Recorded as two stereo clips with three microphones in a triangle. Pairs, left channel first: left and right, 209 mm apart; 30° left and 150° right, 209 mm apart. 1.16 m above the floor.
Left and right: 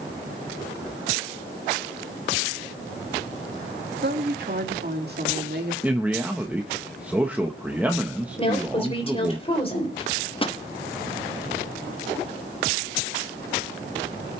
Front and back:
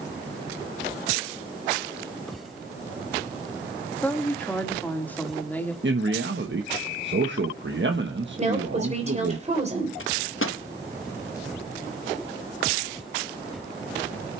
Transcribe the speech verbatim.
Tried to find someone negative. In reality, social preeminence milk was retailed frozen.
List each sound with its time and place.
4.0 s a woman speaking: 50° right, 2.5 m
5.8 s a man speaking: 175° right, 1.2 m
8.4 s a woman speaking: 155° left, 3.5 m
10.0 s a microwave: 30° left, 0.9 m